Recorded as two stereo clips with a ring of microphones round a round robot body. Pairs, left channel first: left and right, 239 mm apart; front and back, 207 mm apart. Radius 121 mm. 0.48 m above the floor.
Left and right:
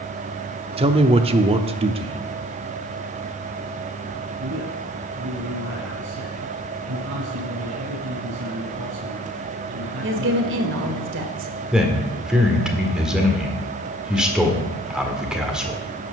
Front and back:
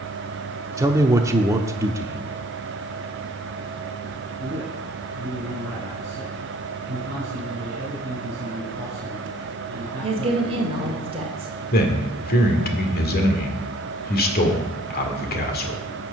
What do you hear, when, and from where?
0.8 s a man speaking: 120° right, 0.8 m
4.4 s a man speaking: 125° right, 4 m
10.0 s a woman speaking: 120° right, 2.0 m
11.7 s a man speaking: 5° right, 1.7 m